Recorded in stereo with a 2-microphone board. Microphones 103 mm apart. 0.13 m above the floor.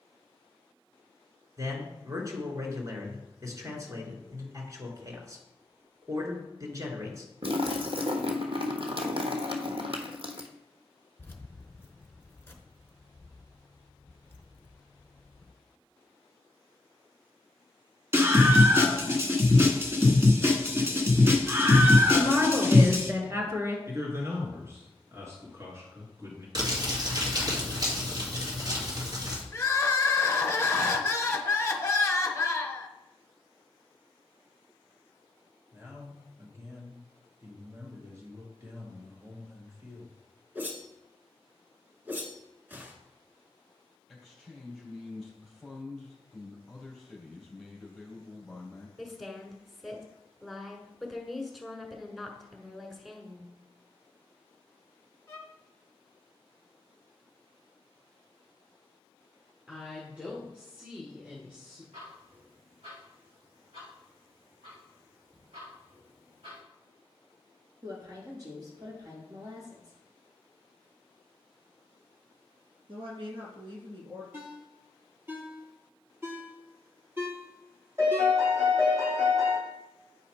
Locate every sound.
1.6 s a man speaking: 35° right (ahead or behind), 2.0 m
7.4 s a splash: 65° right (ahead or behind), 1.2 m
11.2 s keys jangling: 20° left (ahead or behind), 0.9 m
18.1 s a scream: 25° right (ahead or behind), 1.3 m
22.1 s a woman speaking: 25° right (ahead or behind), 2 m
23.9 s a man speaking: 30° right (ahead or behind), 2.0 m
26.6 s crumpling: 45° right (ahead or behind), 2.5 m
29.5 s crying: 30° left (ahead or behind), 1.0 m
35.7 s a man speaking: 30° right (ahead or behind), 2 m
40.5 s a whoosh: 20° right (ahead or behind), 1.3 m
44.1 s a man speaking: centre (ahead or behind), 3 m
49.0 s a woman speaking: centre (ahead or behind), 1.3 m
55.3 s a violin: 20° left (ahead or behind), 1.1 m
59.7 s a woman speaking: 10° right (ahead or behind), 1.8 m
61.9 s ticking: 80° right, 4 m
67.8 s a woman speaking: 40° right (ahead or behind), 4 m
72.9 s a woman speaking: 60° right (ahead or behind), 2.5 m
74.3 s a ringtone: 25° right (ahead or behind), 2 m
78.0 s a piano: 30° right (ahead or behind), 4 m